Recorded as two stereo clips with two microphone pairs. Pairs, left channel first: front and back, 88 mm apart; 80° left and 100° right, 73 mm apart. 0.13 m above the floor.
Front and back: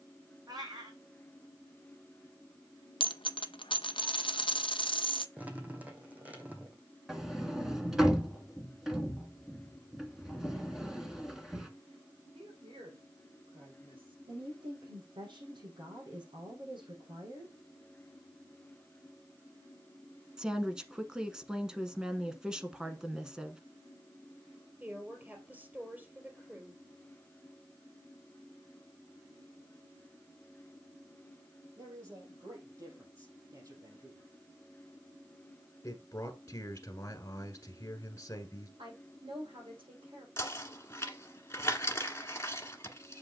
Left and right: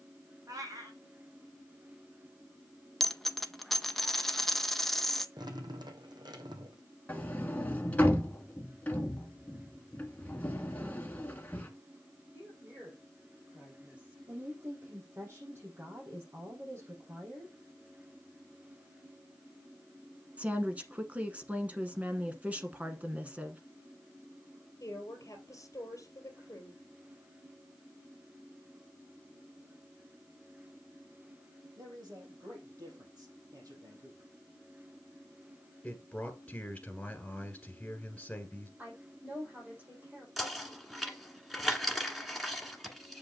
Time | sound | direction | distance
0.5 | a cat meowing | 135° right | 2.0 m
3.0 | a dropped coin | 5° right | 0.5 m
5.4 | dripping | 105° right | 1.5 m
7.1 | a sliding door | 105° left | 1.6 m
12.3 | a woman speaking | 165° right | 6 m
14.3 | a woman speaking | 150° right | 5.5 m
20.4 | a woman speaking | 110° right | 1.1 m
24.8 | a woman speaking | 115° left | 2.5 m
31.8 | a man speaking | 130° right | 4.5 m
35.8 | a man speaking | 20° left | 1.5 m
38.8 | a woman speaking | 165° right | 5.5 m
40.4 | knocking | 10° right | 1.5 m